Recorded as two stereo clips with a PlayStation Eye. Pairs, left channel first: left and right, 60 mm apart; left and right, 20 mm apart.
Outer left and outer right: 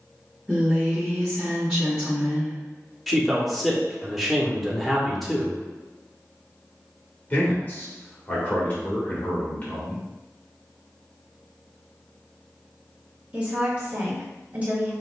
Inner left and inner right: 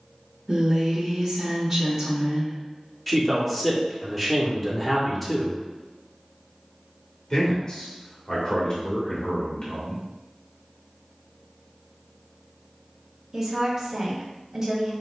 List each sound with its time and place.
0.5 s a woman speaking: 10° right (ahead or behind), 1.4 m
3.1 s a man speaking: centre (ahead or behind), 1.0 m
7.3 s a man speaking: 25° left (ahead or behind), 1.6 m
13.3 s a woman speaking: 20° right (ahead or behind), 1.6 m